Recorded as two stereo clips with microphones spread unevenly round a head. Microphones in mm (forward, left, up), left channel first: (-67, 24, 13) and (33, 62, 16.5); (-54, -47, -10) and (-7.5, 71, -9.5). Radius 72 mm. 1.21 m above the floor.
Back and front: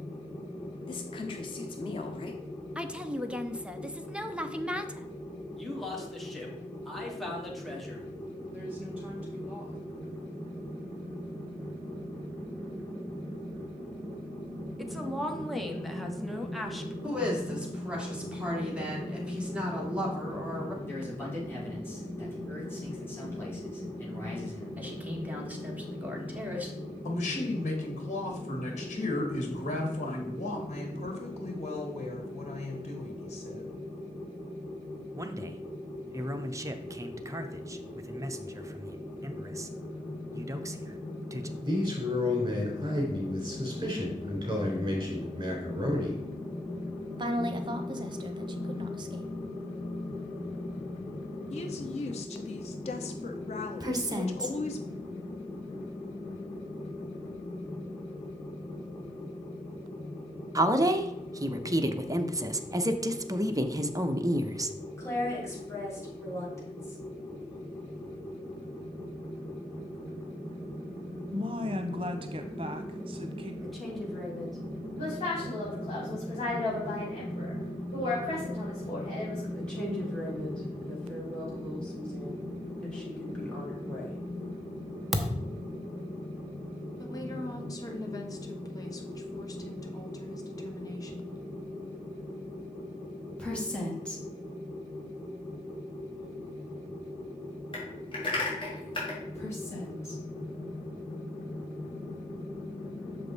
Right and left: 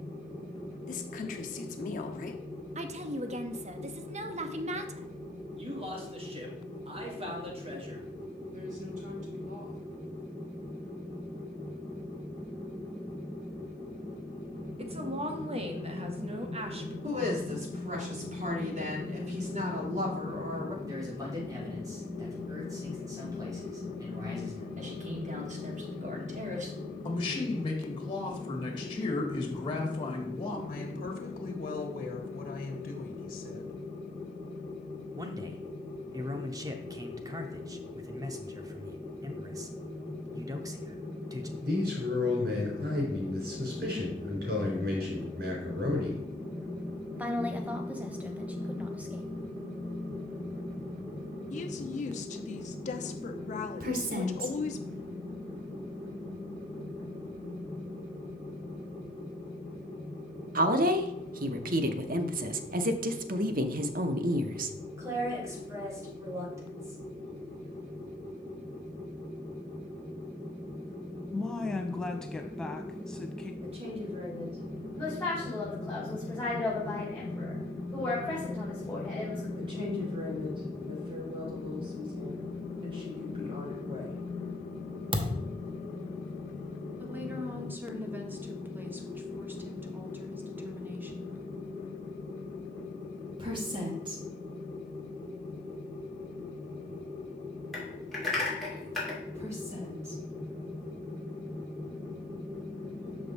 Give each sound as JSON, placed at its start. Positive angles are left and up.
{"t": 0.9, "sound": "a woman speaking", "azimuth_deg": -120, "distance_m": 1.0}
{"t": 2.8, "sound": "a woman speaking", "azimuth_deg": 100, "distance_m": 0.6}
{"t": 5.6, "sound": "a man speaking", "azimuth_deg": 115, "distance_m": 2.0}
{"t": 8.5, "sound": "a woman speaking", "azimuth_deg": 100, "distance_m": 3.0}
{"t": 14.8, "sound": "a woman speaking", "azimuth_deg": 110, "distance_m": 1.2}
{"t": 17.0, "sound": "a woman speaking", "azimuth_deg": 100, "distance_m": 2.5}
{"t": 20.8, "sound": "a man speaking", "azimuth_deg": 130, "distance_m": 3.0}
{"t": 24.8, "sound": "a man speaking", "azimuth_deg": 95, "distance_m": 1.8}
{"t": 27.1, "sound": "a man speaking", "azimuth_deg": -165, "distance_m": 2.0}
{"t": 30.7, "sound": "a woman speaking", "azimuth_deg": -125, "distance_m": 1.3}
{"t": 35.1, "sound": "a man speaking", "azimuth_deg": 40, "distance_m": 0.6}
{"t": 41.6, "sound": "a man speaking", "azimuth_deg": 70, "distance_m": 3.5}
{"t": 47.2, "sound": "a woman speaking", "azimuth_deg": -10, "distance_m": 0.7}
{"t": 51.5, "sound": "a woman speaking", "azimuth_deg": -135, "distance_m": 1.0}
{"t": 53.8, "sound": "a woman speaking", "azimuth_deg": 75, "distance_m": 1.2}
{"t": 60.5, "sound": "a woman speaking", "azimuth_deg": 80, "distance_m": 0.7}
{"t": 65.0, "sound": "a woman speaking", "azimuth_deg": 135, "distance_m": 3.0}
{"t": 71.3, "sound": "a woman speaking", "azimuth_deg": -25, "distance_m": 0.6}
{"t": 73.6, "sound": "a woman speaking", "azimuth_deg": 115, "distance_m": 2.5}
{"t": 74.9, "sound": "a woman speaking", "azimuth_deg": 170, "distance_m": 4.0}
{"t": 79.5, "sound": "a woman speaking", "azimuth_deg": 120, "distance_m": 3.5}
{"t": 85.1, "sound": "a thud", "azimuth_deg": 110, "distance_m": 0.9}
{"t": 87.0, "sound": "a woman speaking", "azimuth_deg": 145, "distance_m": 1.4}
{"t": 93.4, "sound": "a woman speaking", "azimuth_deg": 120, "distance_m": 2.5}
{"t": 97.7, "sound": "typing on a keyboard", "azimuth_deg": 160, "distance_m": 3.0}
{"t": 99.3, "sound": "a woman speaking", "azimuth_deg": 135, "distance_m": 4.5}